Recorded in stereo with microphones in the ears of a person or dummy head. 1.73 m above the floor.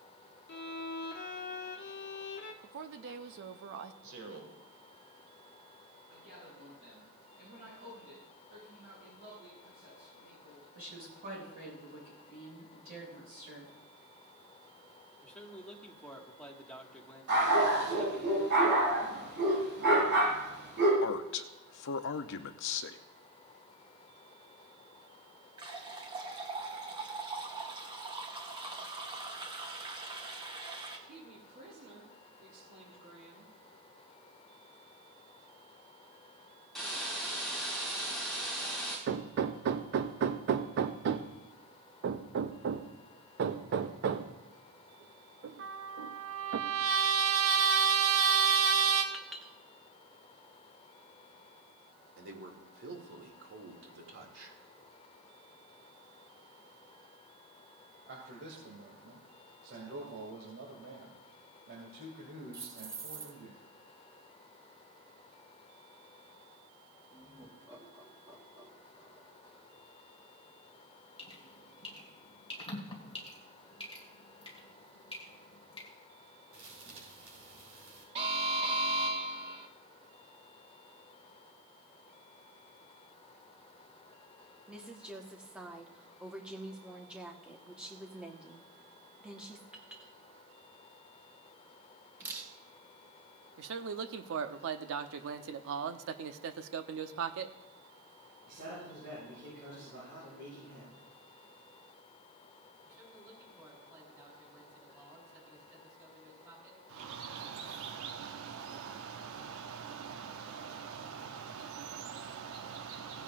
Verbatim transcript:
Before the day was over, I... Zero. I gathered one of them, and when I opened it, there came out a lovely princess equal. But she was quite afraid of the wicked fiend and dared not stir. We're certainly looking for it, replied the doctor, glancing. Art, for argument's sake. Keep me prisoner, exclaimed Graham. And they were filthily cold to the touch. After this bombardment, Sandoval was another man, and the two canoes and four Indians. Missus Joseph sighed over Jimmy's worn jacket, which she was mending. Then she... You're certainly looking for it, replied the doctor, glancing at Paul and stuffing his stethoscope into his pocket. He sat up in his bed and became conscious of a hot and aching head. You're certainly looking for it, replied the doctor, glancing at Paul and stuffing his stethoscope into his pocket.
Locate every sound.
0.5 s a violin: 60° left (ahead or behind), 0.8 m
2.6 s a woman speaking: 50° right (ahead or behind), 0.7 m
4.0 s a man speaking: 75° right (ahead or behind), 3 m
6.1 s a man speaking: 60° right (ahead or behind), 6 m
10.8 s a woman speaking: 45° right (ahead or behind), 6.5 m
15.2 s a man speaking: 5° left (ahead or behind), 1.7 m
17.3 s a dog barking: 60° right (ahead or behind), 6.5 m
21.0 s a man speaking: 65° left (ahead or behind), 0.7 m
25.6 s a running tap: 20° right (ahead or behind), 0.9 m
31.1 s a woman speaking: 50° right (ahead or behind), 2.5 m
36.8 s a hiss: 5° left (ahead or behind), 4 m
39.1 s hammering: 50° right (ahead or behind), 0.5 m
45.6 s a trumpet: 55° right (ahead or behind), 1.0 m
49.1 s a clink: 5° left (ahead or behind), 0.8 m
52.2 s a man speaking: 70° right (ahead or behind), 2.5 m
58.1 s a man speaking: 65° right (ahead or behind), 2.5 m
62.5 s keys jangling: 20° right (ahead or behind), 4 m
67.1 s laughter: 20° right (ahead or behind), 2.5 m
71.2 s dripping: 30° left (ahead or behind), 2.0 m
76.5 s a thud: 75° right (ahead or behind), 5.5 m
78.2 s an alarm: 25° right (ahead or behind), 1.0 m
84.7 s a woman speaking: 5° right (ahead or behind), 1.2 m
89.7 s a clink: 5° right (ahead or behind), 1.2 m
92.2 s dripping: 10° right (ahead or behind), 1.2 m
93.6 s a man speaking: 75° right (ahead or behind), 0.9 m
98.5 s a man speaking: 60° right (ahead or behind), 6.5 m
102.8 s a man speaking: 15° right (ahead or behind), 4 m
106.9 s a bird: 75° right (ahead or behind), 0.7 m